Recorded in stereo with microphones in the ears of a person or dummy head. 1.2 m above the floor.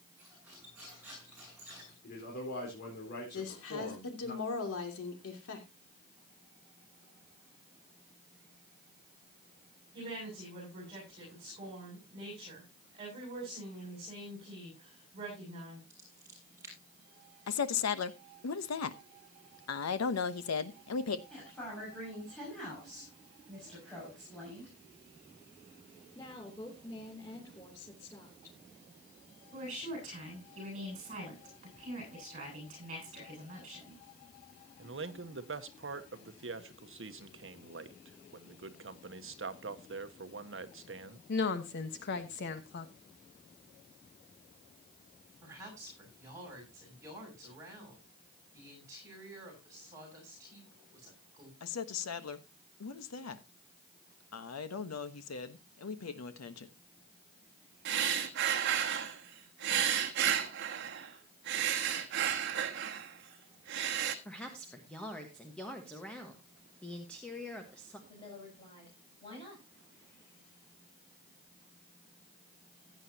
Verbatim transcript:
Because otherwise, when the rites this are performed, has a demoralizing effect. Humanity would have rejected with scorn nature, everywhere singing in the same key, recognize. I said to Sadler, "What is that?" "I don't know," he said, and we paid. "At Farmer Green's hen house," Mister Crow explained. Now both man and horse had stopped. For a short time, he remained silent, apparently striving to master his emotion. In Lincoln, the best part of the theatrical season came late, when the good companies stopped off there for one-night stand. "Nonsense," cried Santa Claus. "Perhaps for yards and yards around, the interior of the sawdust heap was a..." I said to Sadler, "What is that?" "I don't know," he said, and we paid no attention. "Perhaps for yards and yards around, the interior of the saw..." The miller replied, "Why not?"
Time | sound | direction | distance
0.2 | cutlery clinking | 15° right (ahead or behind) | 7.5 m
2.0 | a man speaking | 50° left (ahead or behind) | 4.5 m
3.3 | a woman speaking | 85° left | 3 m
9.9 | a woman speaking | 35° right (ahead or behind) | 7 m
15.9 | scissors | 20° right (ahead or behind) | 5 m
17.5 | a woman speaking | 75° left (ahead or behind) | 1.0 m
21.3 | a woman speaking | centre (ahead or behind) | 6.5 m
26.1 | a woman speaking | 15° left (ahead or behind) | 3.5 m
29.5 | a woman speaking | 40° right (ahead or behind) | 8 m
34.8 | a man speaking | 65° right (ahead or behind) | 1.0 m
41.3 | a woman speaking | 55° left (ahead or behind) | 1.4 m
45.4 | a woman speaking | 20° right (ahead or behind) | 7 m
51.6 | a woman speaking | 85° left | 1.3 m
57.9 | breathing | 65° right (ahead or behind) | 1.3 m
64.2 | a woman speaking | 5° left (ahead or behind) | 1.4 m
68.1 | a woman speaking | 25° left (ahead or behind) | 8 m